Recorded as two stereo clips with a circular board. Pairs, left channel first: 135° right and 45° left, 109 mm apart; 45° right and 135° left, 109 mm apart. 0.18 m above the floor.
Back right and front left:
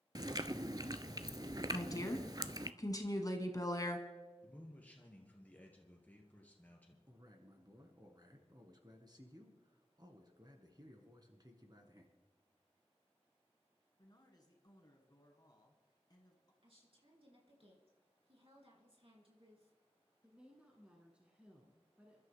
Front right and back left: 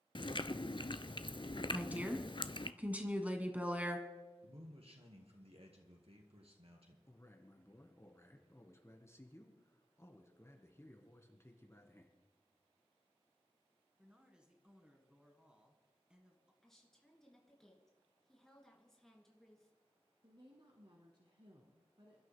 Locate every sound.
0.1 s chewing: 5° right, 0.5 m
1.7 s a woman speaking: 160° right, 1.5 m
4.4 s a man speaking: 150° left, 3 m
7.1 s a man speaking: 10° left, 2 m
14.0 s a man speaking: 150° right, 1.8 m
16.6 s a woman speaking: 40° left, 3 m
20.2 s a woman speaking: 120° left, 1.6 m